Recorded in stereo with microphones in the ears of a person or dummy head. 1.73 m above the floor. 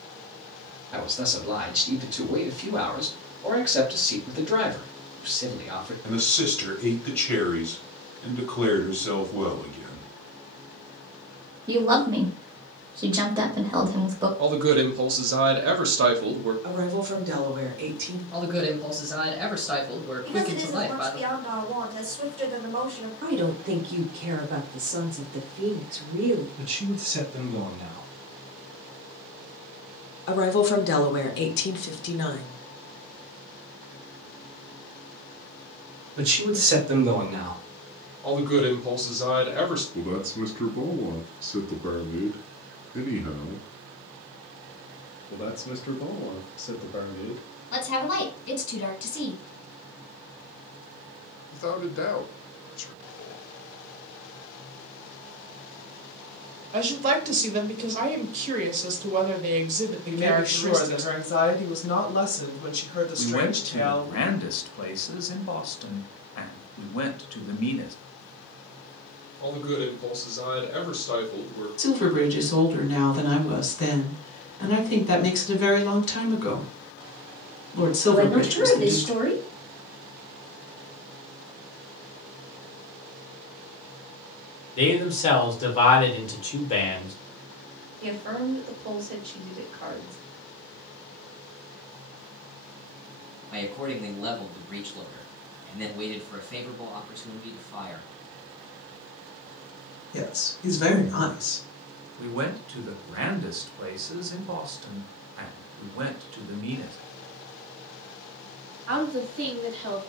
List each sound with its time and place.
0.9 s a man speaking: 5° right (ahead or behind), 0.8 m
6.0 s a man speaking: 10° left (ahead or behind), 1.2 m
11.7 s a woman speaking: 20° right (ahead or behind), 0.8 m
14.4 s a man speaking: 70° right (ahead or behind), 0.5 m
16.6 s a woman speaking: 55° right (ahead or behind), 0.7 m
18.3 s a man speaking: 5° right (ahead or behind), 1.4 m
20.2 s a woman speaking: 30° right (ahead or behind), 1.1 m
23.2 s a woman speaking: 50° right (ahead or behind), 0.5 m
26.6 s a man speaking: 35° right (ahead or behind), 0.9 m
30.3 s a woman speaking: 55° left (ahead or behind), 0.6 m
36.2 s a man speaking: 65° right (ahead or behind), 0.9 m
38.2 s a man speaking: 5° left (ahead or behind), 1.2 m
39.9 s a man speaking: 70° right (ahead or behind), 1.1 m
45.3 s a man speaking: 30° left (ahead or behind), 0.5 m
47.7 s a woman speaking: 65° left (ahead or behind), 1.5 m
51.5 s a man speaking: 65° left (ahead or behind), 0.5 m
56.7 s a woman speaking: 40° right (ahead or behind), 0.7 m
60.1 s a woman speaking: 65° left (ahead or behind), 1.4 m
63.2 s a man speaking: 75° left (ahead or behind), 0.6 m
69.4 s a man speaking: 80° left, 0.8 m
71.8 s a woman speaking: 65° left (ahead or behind), 1.4 m
78.1 s a woman speaking: 5° left (ahead or behind), 0.9 m
84.8 s a man speaking: 35° left (ahead or behind), 0.8 m
88.0 s a woman speaking: 45° right (ahead or behind), 1.1 m
93.5 s a man speaking: 10° left (ahead or behind), 1.5 m
100.1 s a woman speaking: 60° left (ahead or behind), 1.4 m
102.2 s a man speaking: 75° right (ahead or behind), 0.7 m
108.9 s a woman speaking: 70° right (ahead or behind), 1.1 m